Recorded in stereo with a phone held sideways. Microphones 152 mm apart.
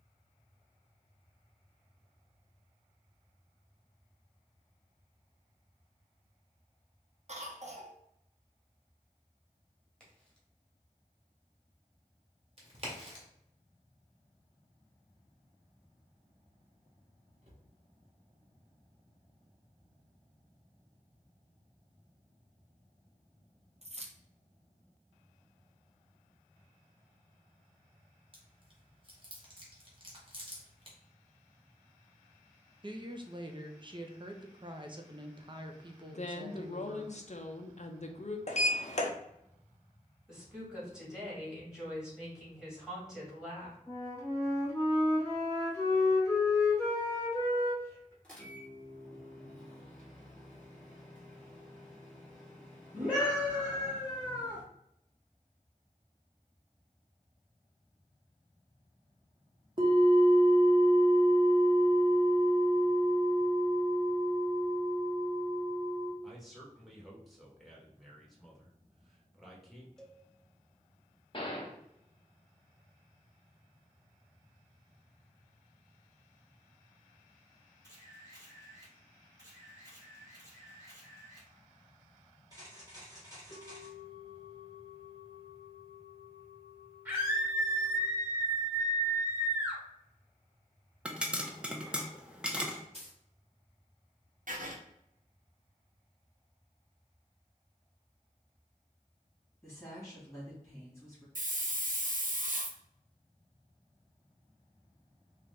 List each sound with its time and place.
7.3 s a cough: 55° right (ahead or behind), 1.0 m
10.0 s a crack: 5° left (ahead or behind), 1.6 m
12.6 s a crack: 40° right (ahead or behind), 1.9 m
17.4 s a cupboard door: 50° right (ahead or behind), 2 m
23.8 s keys jangling: 50° right (ahead or behind), 0.6 m
28.3 s chewing: 35° right (ahead or behind), 1.5 m
32.8 s a woman speaking: 35° right (ahead or behind), 0.7 m
36.1 s a woman speaking: 55° left (ahead or behind), 0.5 m
38.5 s a sliding door: 50° left (ahead or behind), 0.6 m
40.3 s a woman speaking: 5° right (ahead or behind), 2.5 m
43.9 s a flute: 15° left (ahead or behind), 1.8 m
48.2 s a microwave: 5° left (ahead or behind), 2.5 m
52.9 s a scream: 10° right (ahead or behind), 2 m
59.8 s a bell: 35° right (ahead or behind), 1.1 m
66.2 s a man speaking: centre (ahead or behind), 1.3 m
70.0 s a cowbell: 5° left (ahead or behind), 0.7 m
71.3 s a gunshot: 35° left (ahead or behind), 0.8 m
77.8 s a camera shutter: 25° right (ahead or behind), 2.5 m
83.5 s a bell: 25° left (ahead or behind), 1.2 m
87.0 s a scream: 15° right (ahead or behind), 1.4 m
91.0 s a pop: 10° right (ahead or behind), 0.7 m
92.9 s a dropped coin: 45° right (ahead or behind), 2 m
94.5 s writing: 70° right (ahead or behind), 1.0 m
99.6 s a woman speaking: 5° left (ahead or behind), 2 m
101.3 s a hiss: 70° right (ahead or behind), 0.8 m